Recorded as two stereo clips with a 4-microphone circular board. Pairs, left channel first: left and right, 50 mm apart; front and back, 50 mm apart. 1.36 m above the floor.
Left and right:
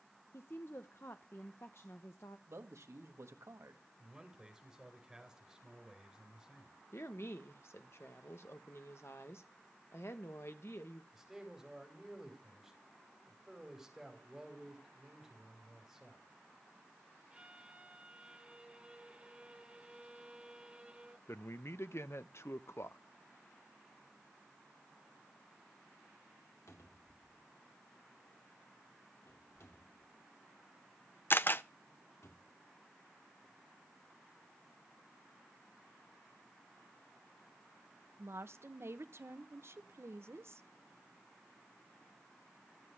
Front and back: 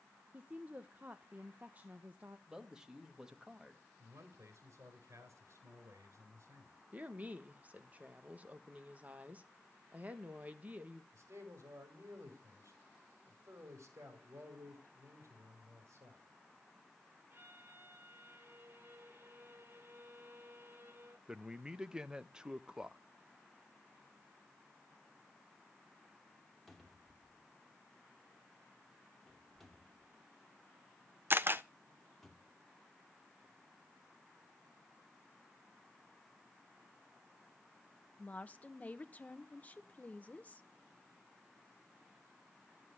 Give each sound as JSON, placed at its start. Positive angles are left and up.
{"t": 0.3, "sound": "a woman speaking", "azimuth_deg": 120, "distance_m": 0.9}
{"t": 2.5, "sound": "a man speaking", "azimuth_deg": -105, "distance_m": 1.7}
{"t": 4.0, "sound": "a man speaking", "azimuth_deg": -170, "distance_m": 5.0}
{"t": 6.9, "sound": "a woman speaking", "azimuth_deg": 120, "distance_m": 1.3}
{"t": 11.1, "sound": "a man speaking", "azimuth_deg": -175, "distance_m": 5.0}
{"t": 17.3, "sound": "a violin", "azimuth_deg": -160, "distance_m": 1.7}
{"t": 21.3, "sound": "a man speaking", "azimuth_deg": 105, "distance_m": 0.7}
{"t": 26.7, "sound": "a cupboard door", "azimuth_deg": 85, "distance_m": 2.5}
{"t": 31.3, "sound": "a camera shutter", "azimuth_deg": 135, "distance_m": 0.6}
{"t": 38.2, "sound": "a woman speaking", "azimuth_deg": -60, "distance_m": 0.9}